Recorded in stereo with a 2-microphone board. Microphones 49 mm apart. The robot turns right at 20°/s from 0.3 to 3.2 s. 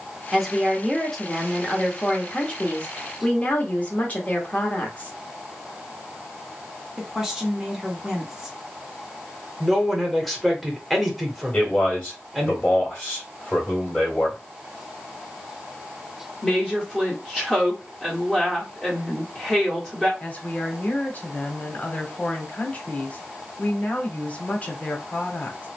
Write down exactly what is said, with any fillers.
As we are nearer to them than other foreign countries, we now use much of their products. The question made her wince. No one had expected anything from him. It was and the boss for whom they worked. Major Flint choked and laughed and inhaled tobacco. As we are nearer to them than other foreign countries, we now use much of their products.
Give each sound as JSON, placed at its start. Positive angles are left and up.
{"t": 0.3, "sound": "a woman speaking", "azimuth_deg": -5, "distance_m": 1.1}
{"t": 7.0, "sound": "a woman speaking", "side_deg": -10, "distance_m": 0.9}
{"t": 9.6, "sound": "a man speaking", "side_deg": 0, "distance_m": 1.1}
{"t": 11.5, "sound": "a man speaking", "side_deg": 20, "distance_m": 1.5}
{"t": 16.4, "sound": "a woman speaking", "side_deg": 5, "distance_m": 1.3}
{"t": 20.2, "sound": "a woman speaking", "side_deg": 30, "distance_m": 1.0}